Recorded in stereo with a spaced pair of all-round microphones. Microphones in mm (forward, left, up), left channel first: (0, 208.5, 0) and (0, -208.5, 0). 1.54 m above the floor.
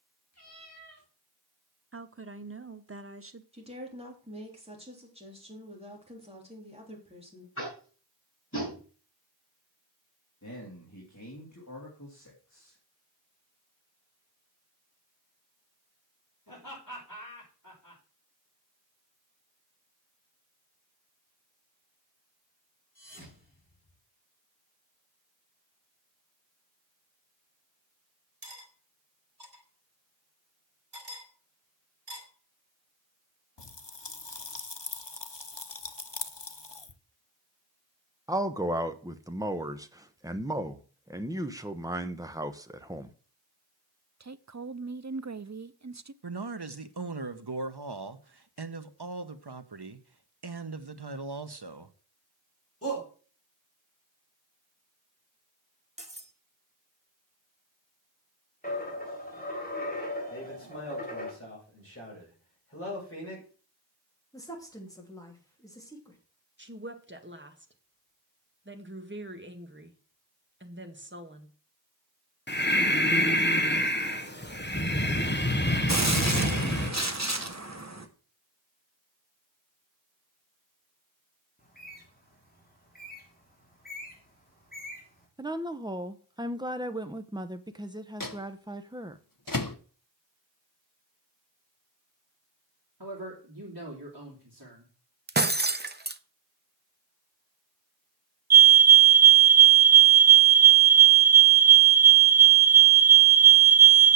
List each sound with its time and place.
0.3 s a cat meowing: 40° left (ahead or behind), 4 m
1.9 s a woman speaking: 30° right (ahead or behind), 0.9 m
3.5 s a woman speaking: 15° right (ahead or behind), 3.5 m
7.6 s tapping: 30° left (ahead or behind), 6.5 m
10.4 s a man speaking: 40° left (ahead or behind), 3 m
16.5 s laughter: 45° left (ahead or behind), 6 m
22.9 s a thud: 25° left (ahead or behind), 8 m
28.4 s cutlery clinking: 70° right (ahead or behind), 2 m
33.6 s a pop: 80° left, 0.8 m
38.3 s a man speaking: 10° right (ahead or behind), 1.0 m
44.2 s a woman speaking: 40° right (ahead or behind), 0.6 m
46.2 s a man speaking: 65° right (ahead or behind), 1.0 m
52.8 s a shout: 30° left (ahead or behind), 7 m
56.0 s cutlery clinking: 15° right (ahead or behind), 1.2 m
58.6 s a dropped coin: 20° left (ahead or behind), 3.5 m
60.3 s a man speaking: 30° left (ahead or behind), 6.5 m
64.3 s a woman speaking: 10° left (ahead or behind), 3.5 m
66.6 s a woman speaking: 25° right (ahead or behind), 1.7 m
72.5 s breathing: 25° left (ahead or behind), 1.1 m
75.9 s a gunshot: 40° right (ahead or behind), 1.2 m
81.6 s a bird: 20° left (ahead or behind), 3.5 m
85.4 s a woman speaking: 10° right (ahead or behind), 0.8 m
88.2 s a microwave: 50° left (ahead or behind), 0.9 m
93.0 s a man speaking: 55° right (ahead or behind), 2.5 m
95.3 s breaking glass: 25° right (ahead or behind), 0.6 m
98.5 s a fire alarm: 60° right (ahead or behind), 1.4 m